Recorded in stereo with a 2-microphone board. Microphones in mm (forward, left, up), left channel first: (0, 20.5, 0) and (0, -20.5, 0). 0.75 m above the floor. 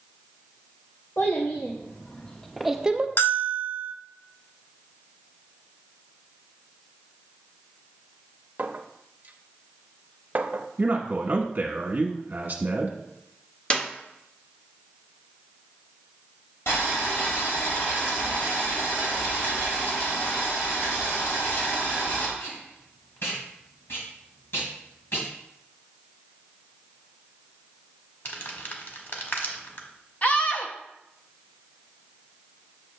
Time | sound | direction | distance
1.2 | a child speaking | 60° left (ahead or behind) | 0.9 m
3.2 | a bell | 70° left (ahead or behind) | 0.6 m
8.6 | a clink | 45° right (ahead or behind) | 0.6 m
10.8 | a man speaking | 45° right (ahead or behind) | 1.5 m
13.7 | a clap | 25° left (ahead or behind) | 0.7 m
16.7 | boiling | 80° left | 3.5 m
22.4 | tape being pulled | 70° left (ahead or behind) | 2.5 m
28.2 | crumpling | 55° left (ahead or behind) | 1.4 m
30.2 | a scream | 35° left (ahead or behind) | 0.8 m